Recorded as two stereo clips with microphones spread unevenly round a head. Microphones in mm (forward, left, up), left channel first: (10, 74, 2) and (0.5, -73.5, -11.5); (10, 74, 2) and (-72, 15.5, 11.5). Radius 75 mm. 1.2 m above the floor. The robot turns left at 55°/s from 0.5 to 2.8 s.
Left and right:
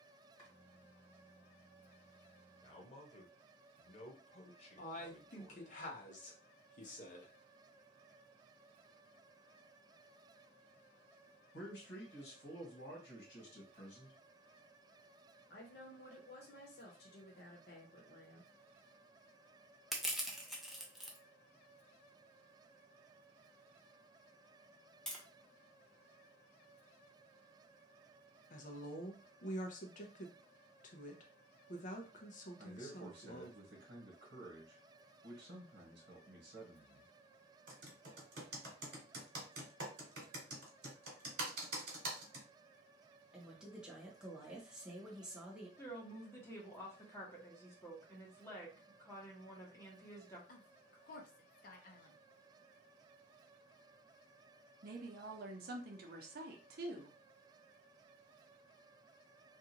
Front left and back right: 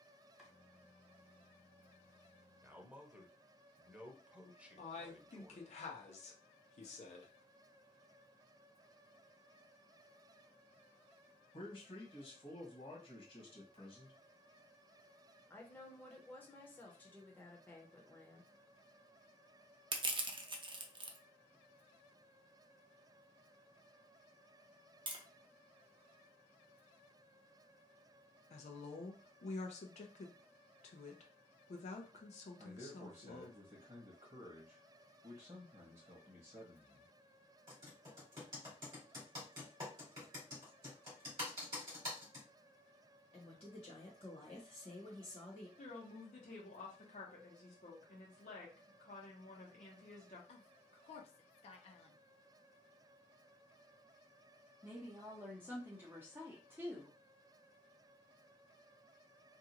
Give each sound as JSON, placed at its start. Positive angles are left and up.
{"t": 0.4, "sound": "chopping", "azimuth_deg": 135, "distance_m": 1.7}
{"t": 2.6, "sound": "a man speaking", "azimuth_deg": 145, "distance_m": 0.8}
{"t": 4.8, "sound": "a man speaking", "azimuth_deg": 45, "distance_m": 1.0}
{"t": 11.5, "sound": "a man speaking", "azimuth_deg": 70, "distance_m": 1.5}
{"t": 15.5, "sound": "a woman speaking", "azimuth_deg": 110, "distance_m": 0.8}
{"t": 19.9, "sound": "crushing", "azimuth_deg": 180, "distance_m": 0.5}
{"t": 25.1, "sound": "tapping", "azimuth_deg": 175, "distance_m": 0.7}
{"t": 28.5, "sound": "a woman speaking", "azimuth_deg": 45, "distance_m": 0.6}
{"t": 32.6, "sound": "a man speaking", "azimuth_deg": -80, "distance_m": 1.3}
{"t": 37.7, "sound": "typing on a keyboard", "azimuth_deg": -90, "distance_m": 1.4}
{"t": 43.3, "sound": "a woman speaking", "azimuth_deg": -10, "distance_m": 1.2}
{"t": 45.8, "sound": "a woman speaking", "azimuth_deg": 10, "distance_m": 1.1}
{"t": 50.5, "sound": "a woman speaking", "azimuth_deg": 50, "distance_m": 0.8}
{"t": 54.8, "sound": "a woman speaking", "azimuth_deg": -65, "distance_m": 0.7}